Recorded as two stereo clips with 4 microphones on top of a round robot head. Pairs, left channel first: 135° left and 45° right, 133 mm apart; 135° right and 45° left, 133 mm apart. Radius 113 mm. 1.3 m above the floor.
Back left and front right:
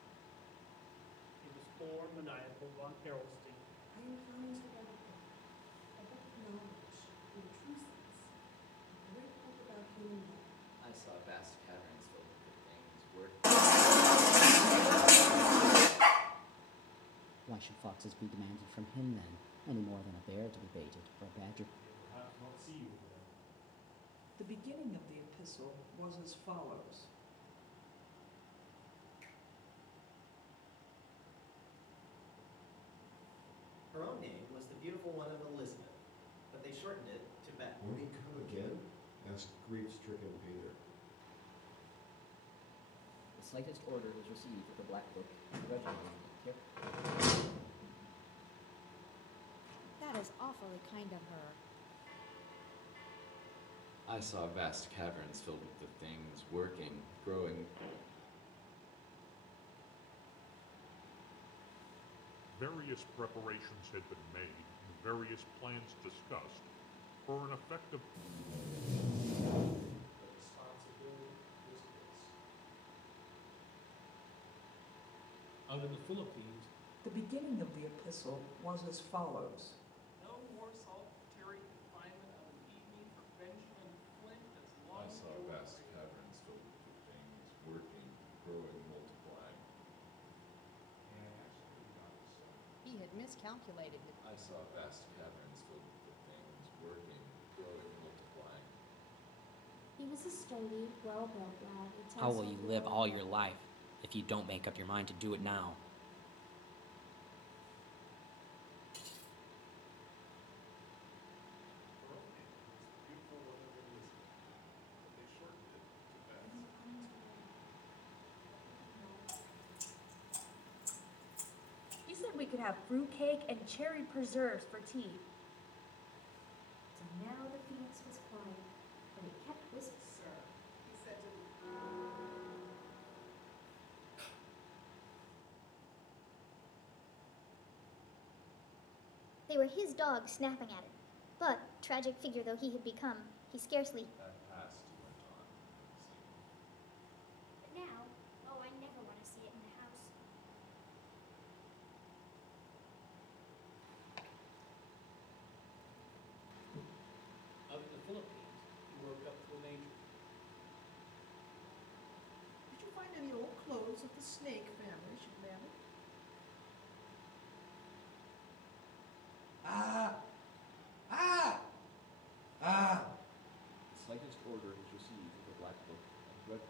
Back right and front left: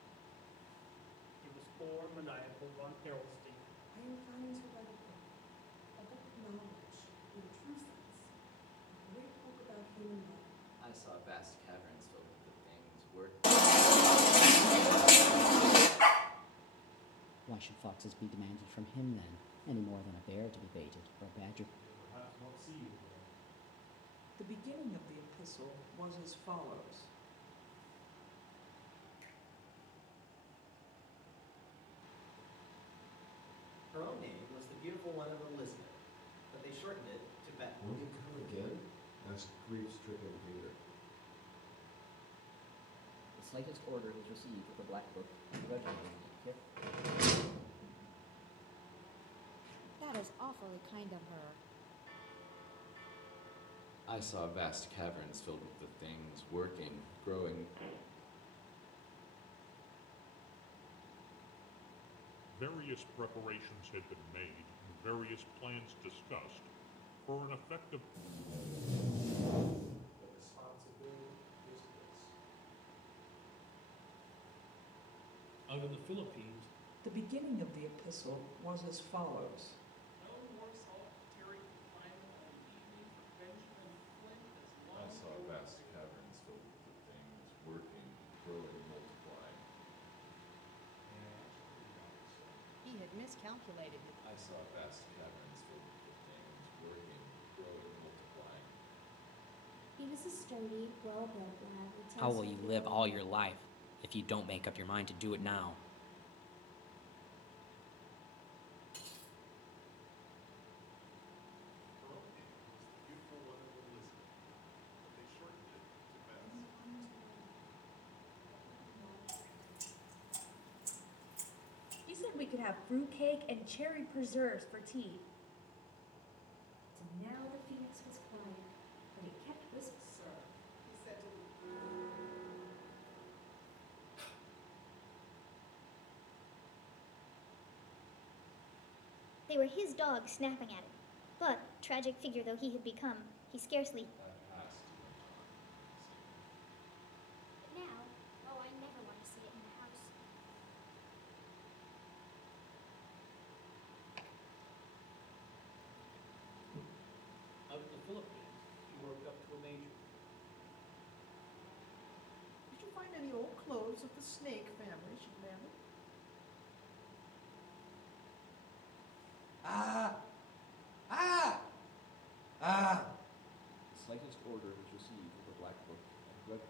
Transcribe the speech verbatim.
He was poor, maniacal, von Erlstein. I am trying to let it go. About knowledge, in the true sense. A great book about human life. I saw vast caverns filled with good things. Work. Why should foxes be demanded from him, then, any more than a bear to be baited, or a badger? Perhaps not see you. The beginning of the epistle was as follows. Her own name was the beautiful one of Elizabeth, but they shortened it to Beth. Will you come again? Asked grief-stricken Peter. The slightest order is received with the black book and regimented here. That is awfully kind of her. I saw vast caverns filled with the things working, growing. Various preparations had been made and various plans discussed for an effective. The responsibility was his. Out in the Philippines, the beginning of the epistle was as follows. No more solitary confinement on the evening for Benjamin Flint as long as I saw vast caverns filled with the things working, growing, multiplying. He had miscalculated it. I saw vast caverns filled with the things working, growing, multiplying. He was a sturdy, well-built lad. How will you live all your life if you don't make up your mind to do it now? We could have fruitcake and cherry preserves for tea. So now the phoenix was flying, but he kept whisks, sir. He said to me. They were his dogs snapping at him. But, tragic figure though he had become, he scarcely... That past went on. But now, oh, I never want to see it in the house. Out in the Philippines, he worked up to a major. Did you find any old clothes of the snake family she married? Ah! Ah! Ah! The slightest order is received with a black book and red.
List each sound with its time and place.
1.4 s a man speaking: 45° right, 3.5 m; by 3.7 s 15° left, 3 m
3.9 s a woman speaking: 65° right, 5 m
10.8 s a man speaking: 40° right, 3.5 m
13.4 s a baby crying: 110° right, 0.6 m
16.0 s a dog barking: 80° right, 0.7 m
17.5 s a man speaking: 95° right, 0.5 m
21.8 s a man speaking: 75° right, 5 m
24.4 s a woman speaking: 25° right, 2 m
29.2 s a finger snap: 80° right, 4.5 m
33.9 s a man speaking: 55° right, 5.5 m
37.8 s a man speaking: 75° right, 6 m
43.4 s a man speaking: 90° left, 0.9 m
45.5 s a rattle: 25° left, 0.9 m
50.0 s a woman speaking: 90° left, 0.6 m
52.1 s a bell: 10° right, 3 m
54.1 s a man speaking: 85° right, 1.3 m
57.8 s a pop: straight ahead, 1.0 m
62.5 s a man speaking: 165° right, 0.6 m
68.1 s tape being pulled: 65° right, 5.5 m
70.2 s a man speaking: 35° right, 4.5 m
75.7 s a man speaking: 10° left, 1.7 m
77.0 s a woman speaking: 25° left, 2 m
80.2 s a woman speaking: 35° left, 3.5 m
84.9 s a man speaking: 60° right, 5 m
91.0 s a man speaking: 40° right, 5.5 m
92.8 s a woman speaking: 80° left, 0.8 m
94.2 s a man speaking: 10° left, 2.5 m
100.0 s a woman speaking: 15° left, 3 m
102.2 s a man speaking: 90° right, 0.5 m
108.9 s cutlery clinking: 55° right, 5.5 m
112.0 s a man speaking: 45° right, 5 m
116.4 s a woman speaking: 15° right, 4 m
119.3 s dripping: straight ahead, 3 m
122.1 s a woman speaking: 140° right, 0.9 m
127.0 s a woman speaking: 35° left, 2 m
130.0 s a woman speaking: 75° right, 5 m
131.6 s a bell: 50° left, 2.5 m
134.2 s breathing: 45° right, 4.5 m
139.5 s a woman speaking: 170° right, 0.7 m
144.2 s a man speaking: straight ahead, 3.5 m
147.6 s a woman speaking: 10° right, 1.6 m
154.2 s chopping: 70° left, 1.6 m
157.7 s a man speaking: 35° right, 4.5 m
162.7 s a man speaking: 55° right, 1.9 m
169.6 s a scream: 45° right, 2.0 m
173.9 s a man speaking: 85° right, 1.0 m